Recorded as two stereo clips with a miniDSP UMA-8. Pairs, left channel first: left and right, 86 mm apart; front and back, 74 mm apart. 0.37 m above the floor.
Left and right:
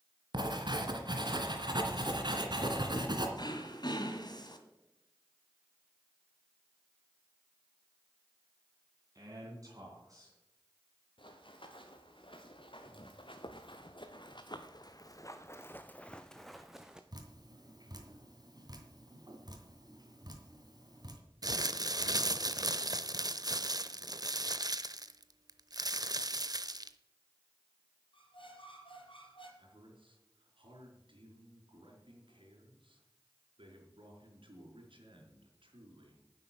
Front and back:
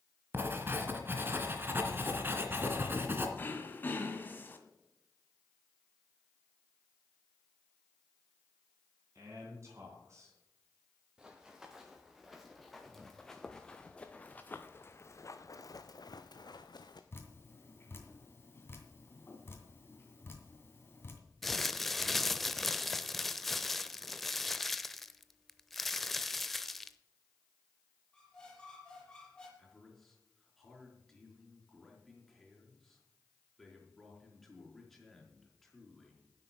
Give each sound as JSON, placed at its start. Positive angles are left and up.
{"t": 0.3, "sound": "writing", "azimuth_deg": -120, "distance_m": 2.0}
{"t": 3.4, "sound": "throat clearing", "azimuth_deg": 60, "distance_m": 1.7}
{"t": 9.2, "sound": "a man speaking", "azimuth_deg": -135, "distance_m": 3.5}
{"t": 11.2, "sound": "running footsteps", "azimuth_deg": 100, "distance_m": 2.5}
{"t": 17.1, "sound": "dripping", "azimuth_deg": -55, "distance_m": 2.5}
{"t": 21.4, "sound": "crumpling", "azimuth_deg": -85, "distance_m": 0.7}
{"t": 28.1, "sound": "a squeak", "azimuth_deg": 80, "distance_m": 5.0}
{"t": 29.6, "sound": "a man speaking", "azimuth_deg": -90, "distance_m": 4.5}